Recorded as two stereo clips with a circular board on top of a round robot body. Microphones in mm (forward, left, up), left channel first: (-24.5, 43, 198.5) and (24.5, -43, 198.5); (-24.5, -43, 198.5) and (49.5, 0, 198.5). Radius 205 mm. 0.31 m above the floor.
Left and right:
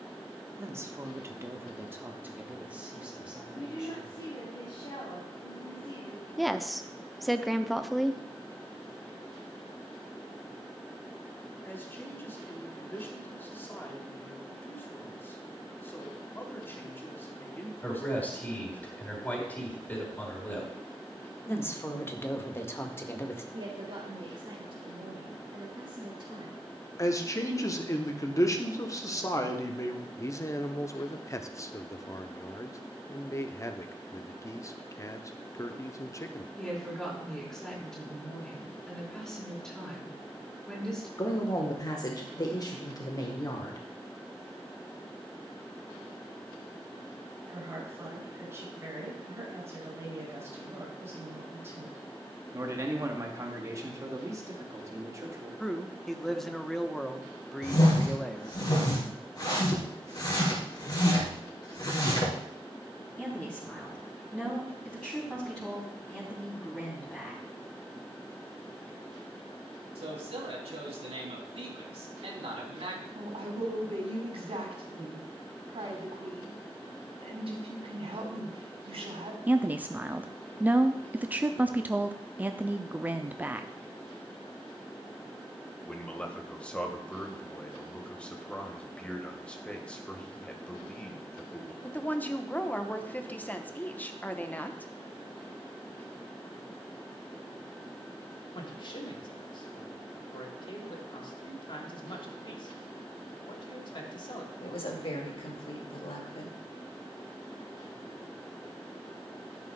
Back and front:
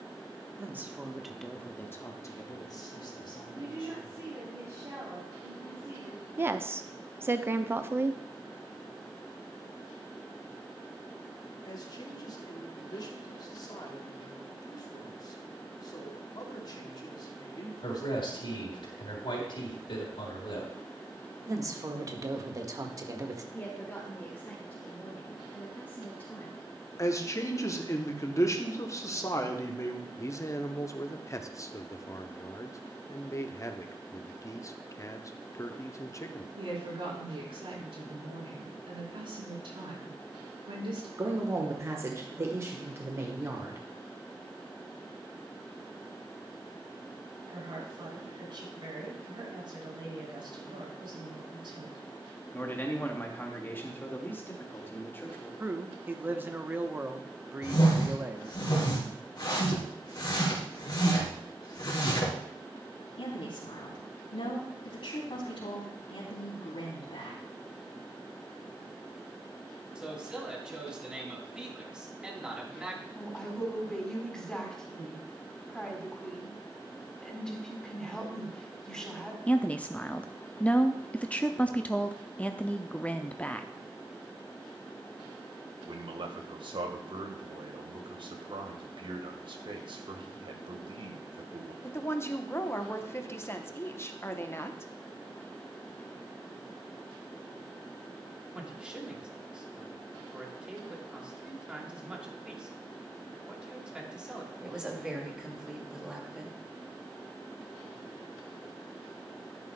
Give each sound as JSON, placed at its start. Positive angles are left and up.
{"t": 0.6, "sound": "a woman speaking", "azimuth_deg": -10, "distance_m": 1.6}
{"t": 3.5, "sound": "a woman speaking", "azimuth_deg": 80, "distance_m": 3.0}
{"t": 6.4, "sound": "a woman speaking", "azimuth_deg": 30, "distance_m": 0.9}
{"t": 11.7, "sound": "a man speaking", "azimuth_deg": -175, "distance_m": 2.5}
{"t": 17.8, "sound": "a man speaking", "azimuth_deg": -165, "distance_m": 4.0}
{"t": 21.5, "sound": "a woman speaking", "azimuth_deg": 60, "distance_m": 1.9}
{"t": 23.5, "sound": "a woman speaking", "azimuth_deg": -85, "distance_m": 2.5}
{"t": 27.0, "sound": "a man speaking", "azimuth_deg": 170, "distance_m": 1.4}
{"t": 30.2, "sound": "a man speaking", "azimuth_deg": 170, "distance_m": 1.1}
{"t": 36.6, "sound": "a woman speaking", "azimuth_deg": 35, "distance_m": 5.0}
{"t": 41.2, "sound": "a man speaking", "azimuth_deg": 80, "distance_m": 1.6}
{"t": 47.5, "sound": "a woman speaking", "azimuth_deg": 5, "distance_m": 5.5}
{"t": 52.5, "sound": "a man speaking", "azimuth_deg": -95, "distance_m": 1.9}
{"t": 55.6, "sound": "a man speaking", "azimuth_deg": 40, "distance_m": 1.3}
{"t": 57.6, "sound": "a whoosh", "azimuth_deg": 170, "distance_m": 3.0}
{"t": 63.2, "sound": "a woman speaking", "azimuth_deg": -155, "distance_m": 3.5}
{"t": 70.0, "sound": "a man speaking", "azimuth_deg": -50, "distance_m": 3.5}
{"t": 73.2, "sound": "a woman speaking", "azimuth_deg": -70, "distance_m": 4.5}
{"t": 79.5, "sound": "a woman speaking", "azimuth_deg": -100, "distance_m": 0.9}
{"t": 85.9, "sound": "a man speaking", "azimuth_deg": 45, "distance_m": 1.9}
{"t": 91.8, "sound": "a woman speaking", "azimuth_deg": 180, "distance_m": 1.3}
{"t": 98.5, "sound": "a man speaking", "azimuth_deg": 105, "distance_m": 2.5}
{"t": 104.6, "sound": "a woman speaking", "azimuth_deg": 110, "distance_m": 2.5}